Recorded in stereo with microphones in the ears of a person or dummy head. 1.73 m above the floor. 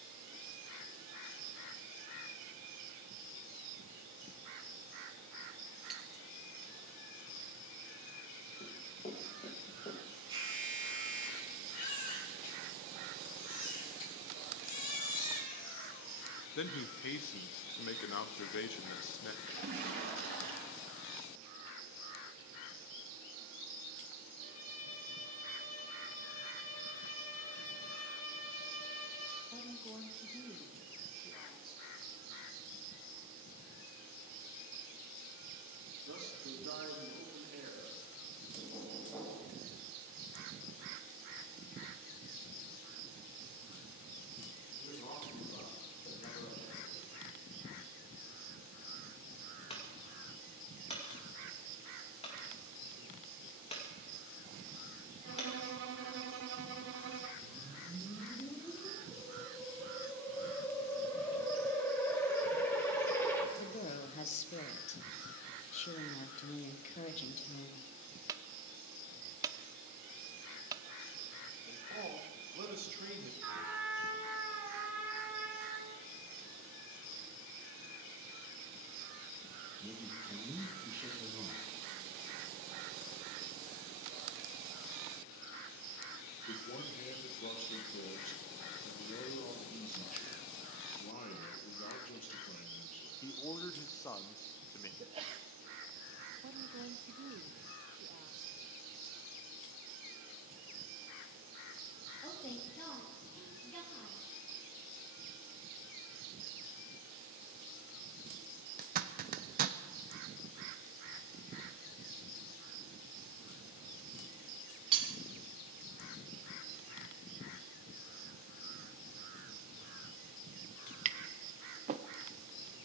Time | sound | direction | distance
5.9 | scissors | 5° right (ahead or behind) | 2 m
8.6 | running footsteps | 35° left (ahead or behind) | 5 m
10.3 | an alarm | 25° right (ahead or behind) | 5 m
11.7 | a baby crying | 40° left (ahead or behind) | 3.5 m
16.6 | a man speaking | 65° left (ahead or behind) | 0.7 m
19.4 | a splash | 50° right (ahead or behind) | 4 m
24.4 | a violin | 35° left (ahead or behind) | 2.5 m
29.5 | a woman speaking | centre (ahead or behind) | 2.5 m
36.1 | a man speaking | 60° right (ahead or behind) | 4 m
38.5 | knocking | 5° left (ahead or behind) | 3 m
44.8 | a man speaking | 35° left (ahead or behind) | 6 m
49.7 | a clunk | 35° left (ahead or behind) | 2.5 m
55.2 | a violin | 65° right (ahead or behind) | 1.0 m
57.4 | a whoosh | 10° left (ahead or behind) | 2.5 m
63.5 | a woman speaking | 35° left (ahead or behind) | 1.0 m
68.3 | a clunk | 20° right (ahead or behind) | 0.6 m
71.7 | a man speaking | 45° right (ahead or behind) | 2 m
73.4 | a trumpet | 10° right (ahead or behind) | 5.5 m
79.8 | a man speaking | 15° right (ahead or behind) | 7 m
86.5 | a man speaking | 45° left (ahead or behind) | 1.7 m
93.2 | a man speaking | 20° left (ahead or behind) | 0.6 m
95.0 | a sneeze | 35° right (ahead or behind) | 0.7 m
96.4 | a woman speaking | 50° right (ahead or behind) | 0.6 m
102.2 | a woman speaking | 5° left (ahead or behind) | 3 m
108.8 | a zipper | 45° right (ahead or behind) | 0.7 m
114.9 | breaking glass | 30° right (ahead or behind) | 1.9 m
121.0 | tapping | 40° right (ahead or behind) | 0.8 m